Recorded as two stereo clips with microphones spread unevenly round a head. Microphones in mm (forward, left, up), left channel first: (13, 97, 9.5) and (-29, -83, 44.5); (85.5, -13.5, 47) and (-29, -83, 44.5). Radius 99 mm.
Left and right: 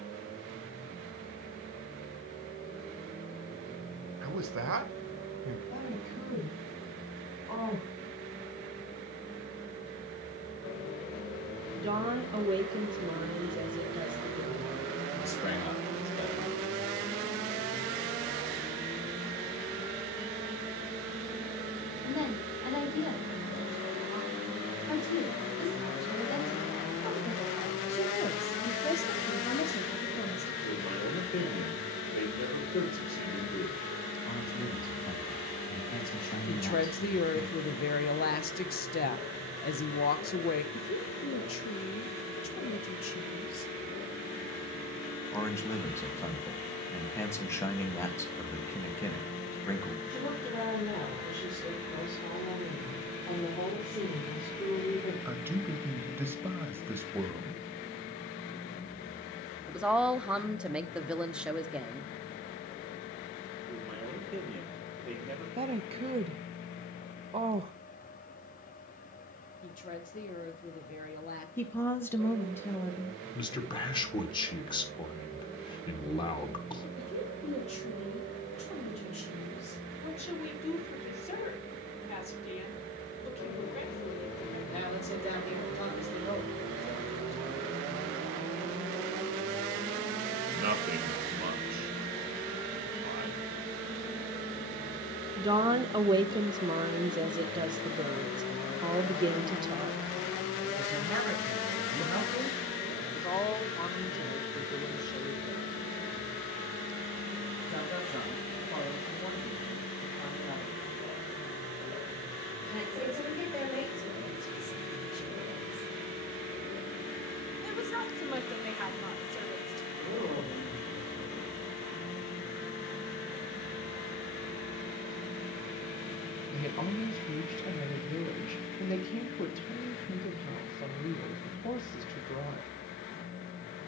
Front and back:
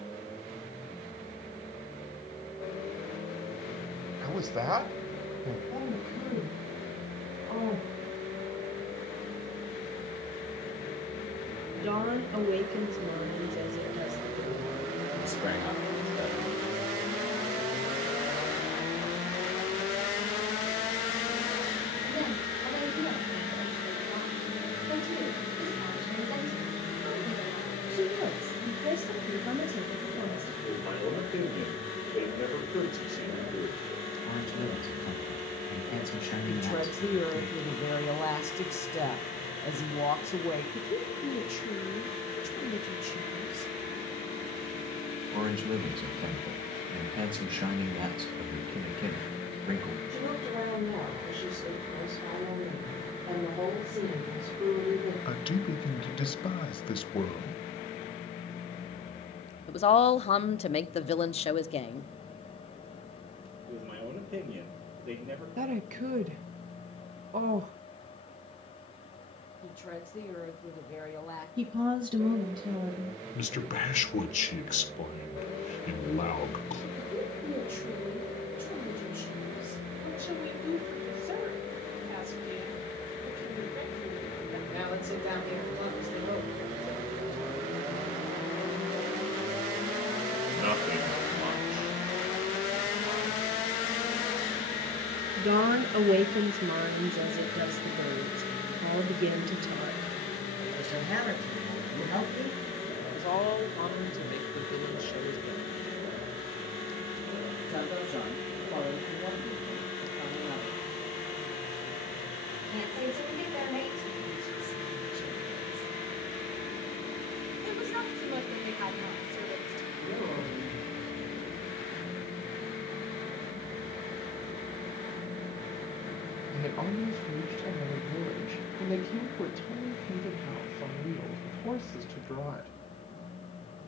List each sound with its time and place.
4.2 s a man speaking: 90° right, 1.0 m
5.7 s a woman speaking: 115° left, 6 m
11.8 s a woman speaking: 175° right, 1.3 m
15.2 s a man speaking: 135° left, 5.5 m
22.0 s a woman speaking: 115° left, 4.5 m
27.9 s a woman speaking: 135° left, 0.8 m
30.6 s a man speaking: 120° left, 5 m
34.2 s a man speaking: 35° left, 2.5 m
36.5 s a woman speaking: 105° left, 0.6 m
40.7 s a woman speaking: 80° left, 1.0 m
45.3 s a man speaking: 150° left, 1.3 m
50.1 s a woman speaking: 145° left, 4 m
55.2 s a man speaking: 25° right, 0.8 m
59.7 s a woman speaking: 15° right, 0.5 m
63.7 s a man speaking: 160° left, 2.5 m
65.6 s a woman speaking: 170° right, 0.7 m
69.6 s a woman speaking: 110° left, 1.4 m
71.6 s a woman speaking: 150° left, 1.1 m
73.3 s a man speaking: 20° left, 1.2 m
77.0 s a woman speaking: 130° left, 3.5 m
80.0 s a woman speaking: 135° left, 2.5 m
84.7 s a man speaking: 130° left, 3 m
90.5 s a man speaking: 150° right, 1.0 m
95.4 s a woman speaking: 175° right, 0.7 m
100.8 s a man speaking: 155° left, 6.5 m
103.1 s a woman speaking: 10° left, 0.8 m
107.7 s a man speaking: 120° left, 6.5 m
112.6 s a woman speaking: 160° left, 4.5 m
117.6 s a woman speaking: 165° left, 1.7 m
120.0 s a woman speaking: 155° left, 3.5 m
126.5 s a woman speaking: 105° left, 1.3 m